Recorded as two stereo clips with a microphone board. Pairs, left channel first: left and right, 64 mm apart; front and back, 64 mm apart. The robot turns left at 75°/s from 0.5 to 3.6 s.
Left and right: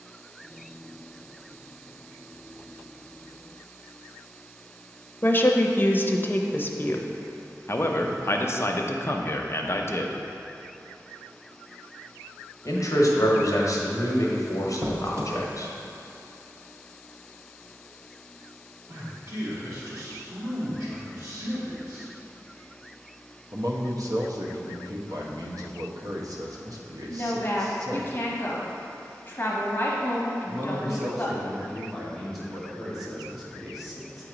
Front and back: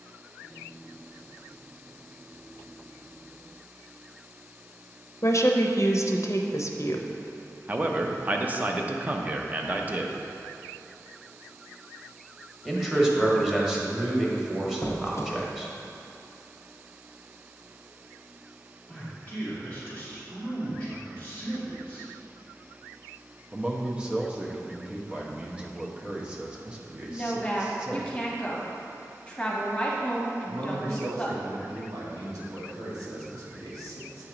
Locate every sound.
5.2 s a woman speaking: 35° left, 0.5 m
7.7 s a man speaking: 120° left, 0.5 m
12.7 s a man speaking: 95° left, 1.0 m
14.8 s a squeak: 45° right, 0.7 m
18.9 s a man speaking: 70° right, 1.4 m
23.5 s a man speaking: 105° right, 0.9 m
27.1 s a woman speaking: 65° left, 1.0 m
30.5 s a man speaking: 175° right, 2 m